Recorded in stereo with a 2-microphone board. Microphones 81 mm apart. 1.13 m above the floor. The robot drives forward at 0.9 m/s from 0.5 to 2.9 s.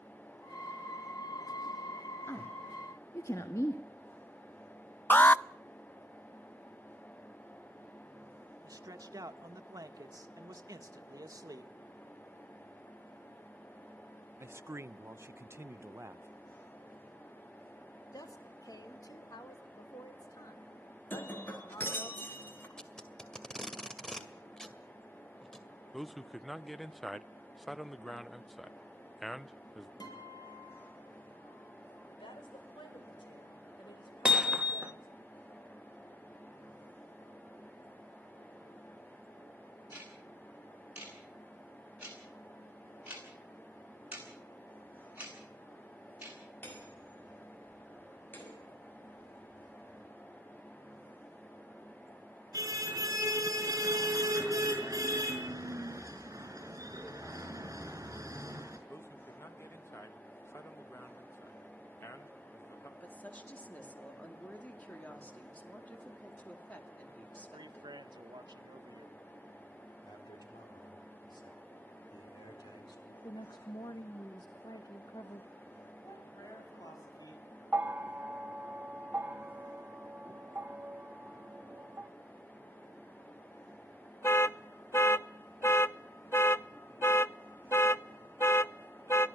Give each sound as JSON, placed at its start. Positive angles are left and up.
{"t": 2.3, "sound": "a woman speaking", "side_deg": 25, "distance_m": 2.0}
{"t": 5.1, "sound": "an alarm", "side_deg": 25, "distance_m": 0.5}
{"t": 8.6, "sound": "a man speaking", "side_deg": -45, "distance_m": 1.5}
{"t": 14.4, "sound": "a man speaking", "side_deg": -30, "distance_m": 0.6}
{"t": 18.1, "sound": "a woman speaking", "side_deg": 50, "distance_m": 1.9}
{"t": 21.1, "sound": "breaking glass", "side_deg": 25, "distance_m": 3.0}
{"t": 22.8, "sound": "tape being pulled", "side_deg": 10, "distance_m": 1.9}
{"t": 25.9, "sound": "a man speaking", "side_deg": 0, "distance_m": 0.6}
{"t": 30.0, "sound": "a guitar", "side_deg": 55, "distance_m": 6.0}
{"t": 32.2, "sound": "a woman speaking", "side_deg": 80, "distance_m": 5.0}
{"t": 34.2, "sound": "hammering", "side_deg": -10, "distance_m": 1.2}
{"t": 39.9, "sound": "ticking", "side_deg": -20, "distance_m": 9.5}
{"t": 46.6, "sound": "hammering", "side_deg": 25, "distance_m": 5.5}
{"t": 52.5, "sound": "a car horn", "side_deg": -45, "distance_m": 5.5}
{"t": 58.9, "sound": "a man speaking", "side_deg": 30, "distance_m": 1.8}
{"t": 63.0, "sound": "a woman speaking", "side_deg": 20, "distance_m": 2.5}
{"t": 67.5, "sound": "a man speaking", "side_deg": -65, "distance_m": 1.5}
{"t": 70.0, "sound": "a man speaking", "side_deg": 60, "distance_m": 4.5}
{"t": 73.2, "sound": "a woman speaking", "side_deg": 55, "distance_m": 1.1}
{"t": 76.0, "sound": "a man speaking", "side_deg": 50, "distance_m": 6.0}
{"t": 77.7, "sound": "a bell", "side_deg": -20, "distance_m": 0.6}
{"t": 84.2, "sound": "an alarm", "side_deg": 30, "distance_m": 0.6}